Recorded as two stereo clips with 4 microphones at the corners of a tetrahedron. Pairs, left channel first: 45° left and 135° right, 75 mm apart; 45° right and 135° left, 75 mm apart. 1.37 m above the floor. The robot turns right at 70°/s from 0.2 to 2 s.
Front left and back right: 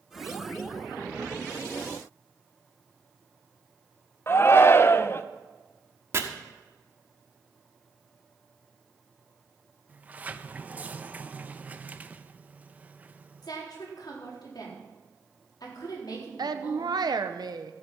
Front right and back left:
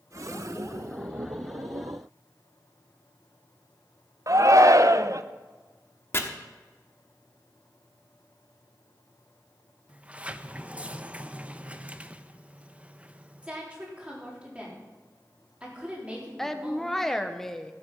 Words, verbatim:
Dad should come off to bed. I couldn't make it. Admire me.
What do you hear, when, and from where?
4.3 s a shout: 95° left, 0.7 m
6.1 s chopping: 95° right, 1.4 m
9.9 s a sliding door: 175° right, 0.5 m
13.4 s a woman speaking: 60° left, 4 m
16.4 s a woman speaking: 130° right, 0.9 m